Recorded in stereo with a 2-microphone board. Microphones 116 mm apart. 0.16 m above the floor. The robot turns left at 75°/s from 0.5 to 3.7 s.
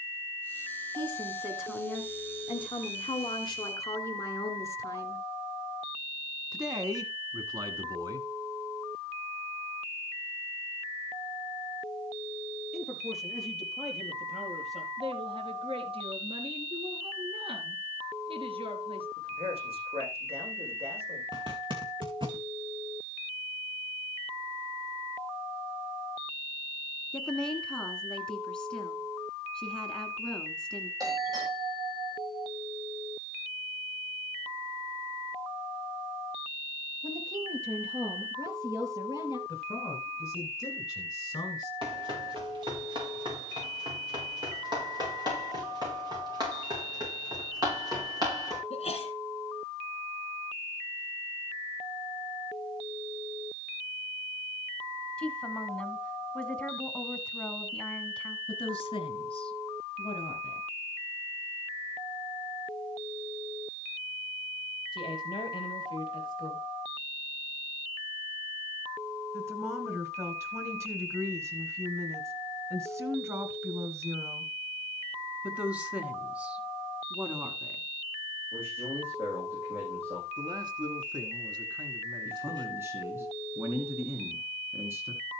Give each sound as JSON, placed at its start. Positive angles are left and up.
{"t": 0.9, "sound": "a woman speaking", "azimuth_deg": -120, "distance_m": 1.9}
{"t": 6.5, "sound": "a man speaking", "side_deg": -35, "distance_m": 1.2}
{"t": 12.7, "sound": "a man speaking", "side_deg": 0, "distance_m": 4.5}
{"t": 15.0, "sound": "a woman speaking", "side_deg": -50, "distance_m": 3.0}
{"t": 19.2, "sound": "a man speaking", "side_deg": -55, "distance_m": 7.0}
{"t": 21.3, "sound": "a zipper", "side_deg": -45, "distance_m": 2.0}
{"t": 27.1, "sound": "a woman speaking", "side_deg": 5, "distance_m": 1.5}
{"t": 31.0, "sound": "a doorbell", "side_deg": -30, "distance_m": 4.5}
{"t": 37.0, "sound": "a woman speaking", "side_deg": -30, "distance_m": 3.5}
{"t": 39.5, "sound": "a man speaking", "side_deg": 35, "distance_m": 1.6}
{"t": 41.8, "sound": "running footsteps", "side_deg": -45, "distance_m": 5.0}
{"t": 48.7, "sound": "a sneeze", "side_deg": 55, "distance_m": 3.5}
{"t": 55.2, "sound": "a woman speaking", "side_deg": 10, "distance_m": 1.0}
{"t": 58.5, "sound": "a woman speaking", "side_deg": 50, "distance_m": 1.8}
{"t": 64.9, "sound": "a woman speaking", "side_deg": 40, "distance_m": 3.5}
{"t": 69.3, "sound": "a woman speaking", "side_deg": -25, "distance_m": 1.8}
{"t": 75.4, "sound": "a woman speaking", "side_deg": -10, "distance_m": 1.6}
{"t": 78.5, "sound": "a man speaking", "side_deg": -15, "distance_m": 9.5}
{"t": 80.4, "sound": "a man speaking", "side_deg": -40, "distance_m": 1.6}
{"t": 82.2, "sound": "a man speaking", "side_deg": -20, "distance_m": 2.0}